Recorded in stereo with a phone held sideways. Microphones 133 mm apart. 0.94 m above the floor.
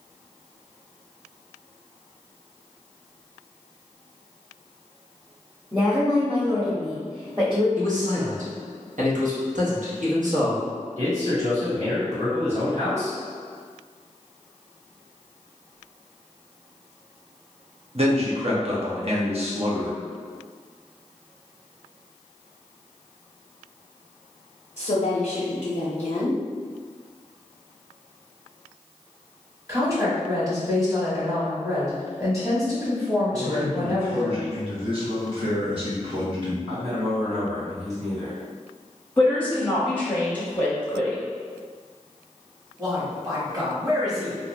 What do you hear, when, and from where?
5.7 s a woman speaking: 30° right (ahead or behind), 1.1 m
7.8 s a man speaking: 75° right (ahead or behind), 0.9 m
11.0 s a man speaking: 60° right (ahead or behind), 1.8 m
17.9 s a man speaking: 50° right (ahead or behind), 0.7 m
24.8 s a woman speaking: 45° left (ahead or behind), 0.7 m
29.7 s a woman speaking: 25° right (ahead or behind), 1.3 m
33.3 s a man speaking: 45° right (ahead or behind), 1.1 m
36.7 s a man speaking: 60° right (ahead or behind), 1.6 m
39.2 s a woman speaking: 10° left (ahead or behind), 0.8 m
42.8 s a man speaking: 30° right (ahead or behind), 1.2 m